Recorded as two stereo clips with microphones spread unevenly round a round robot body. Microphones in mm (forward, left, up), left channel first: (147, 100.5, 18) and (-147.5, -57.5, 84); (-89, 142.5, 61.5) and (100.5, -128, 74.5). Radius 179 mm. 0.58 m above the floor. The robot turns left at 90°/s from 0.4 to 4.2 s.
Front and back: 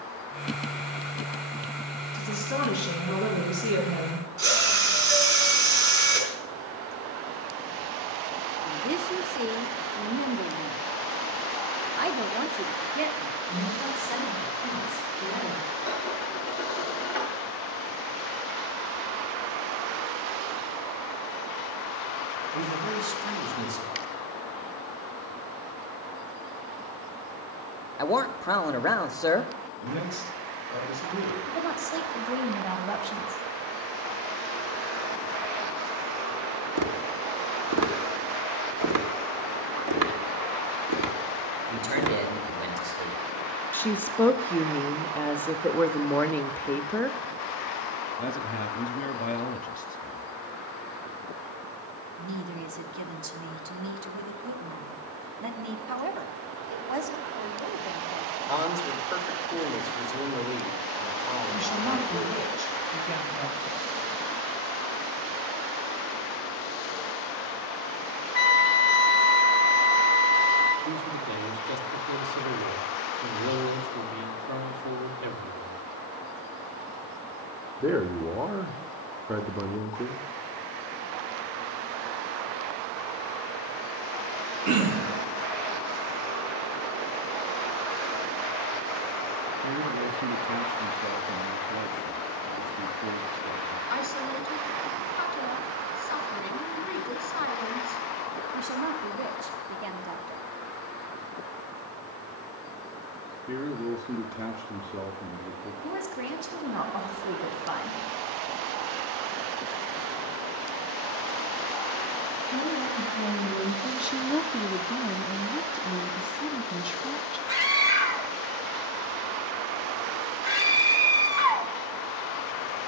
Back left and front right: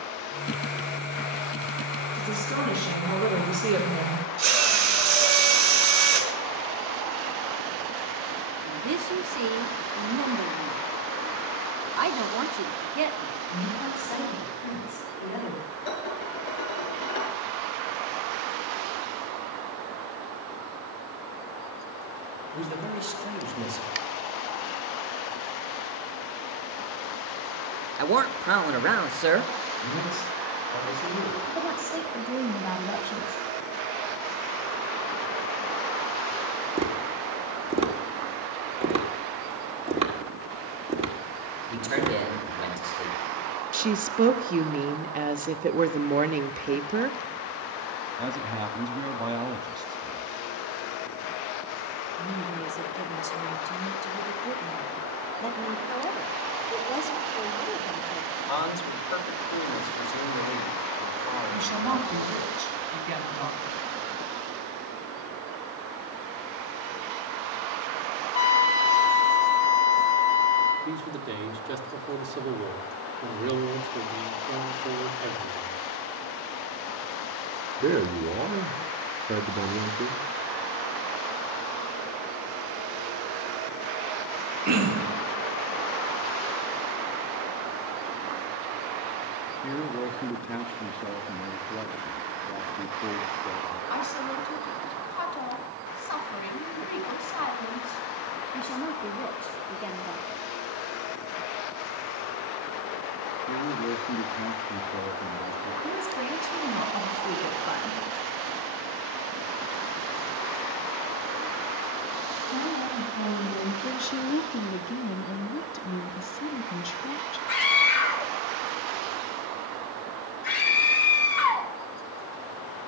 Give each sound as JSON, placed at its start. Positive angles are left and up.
{"t": 2.1, "sound": "a woman speaking", "azimuth_deg": 40, "distance_m": 7.0}
{"t": 4.4, "sound": "a drill", "azimuth_deg": -100, "distance_m": 4.5}
{"t": 8.6, "sound": "a woman speaking", "azimuth_deg": -85, "distance_m": 1.2}
{"t": 13.5, "sound": "a woman speaking", "azimuth_deg": 115, "distance_m": 5.5}
{"t": 15.8, "sound": "dishes clattering", "azimuth_deg": 125, "distance_m": 6.5}
{"t": 22.5, "sound": "a man speaking", "azimuth_deg": -130, "distance_m": 3.0}
{"t": 23.9, "sound": "a finger snap", "azimuth_deg": -75, "distance_m": 1.6}
{"t": 28.0, "sound": "a man speaking", "azimuth_deg": -30, "distance_m": 0.8}
{"t": 29.8, "sound": "a man speaking", "azimuth_deg": 160, "distance_m": 7.5}
{"t": 31.5, "sound": "a woman speaking", "azimuth_deg": -150, "distance_m": 3.5}
{"t": 36.8, "sound": "tapping", "azimuth_deg": -125, "distance_m": 1.8}
{"t": 41.7, "sound": "a man speaking", "azimuth_deg": -110, "distance_m": 2.5}
{"t": 43.7, "sound": "a woman speaking", "azimuth_deg": -20, "distance_m": 0.8}
{"t": 48.2, "sound": "a man speaking", "azimuth_deg": 20, "distance_m": 1.2}
{"t": 52.2, "sound": "a woman speaking", "azimuth_deg": -175, "distance_m": 1.6}
{"t": 55.9, "sound": "a woman speaking", "azimuth_deg": -155, "distance_m": 1.9}
{"t": 58.5, "sound": "a man speaking", "azimuth_deg": 125, "distance_m": 2.0}
{"t": 61.5, "sound": "a woman speaking", "azimuth_deg": -80, "distance_m": 3.0}
{"t": 68.3, "sound": "a trumpet", "azimuth_deg": 90, "distance_m": 4.0}
{"t": 70.8, "sound": "a man speaking", "azimuth_deg": -110, "distance_m": 1.8}
{"t": 77.8, "sound": "a man speaking", "azimuth_deg": -50, "distance_m": 1.0}
{"t": 84.7, "sound": "throat clearing", "azimuth_deg": -120, "distance_m": 5.0}
{"t": 89.6, "sound": "a man speaking", "azimuth_deg": -150, "distance_m": 1.0}
{"t": 93.9, "sound": "a woman speaking", "azimuth_deg": 90, "distance_m": 3.0}
{"t": 98.5, "sound": "a woman speaking", "azimuth_deg": -150, "distance_m": 1.2}
{"t": 103.5, "sound": "a man speaking", "azimuth_deg": 120, "distance_m": 1.2}
{"t": 105.8, "sound": "a woman speaking", "azimuth_deg": 175, "distance_m": 3.0}
{"t": 112.5, "sound": "a woman speaking", "azimuth_deg": 95, "distance_m": 4.0}
{"t": 113.8, "sound": "a woman speaking", "azimuth_deg": 110, "distance_m": 1.0}
{"t": 117.5, "sound": "a scream", "azimuth_deg": 125, "distance_m": 3.0}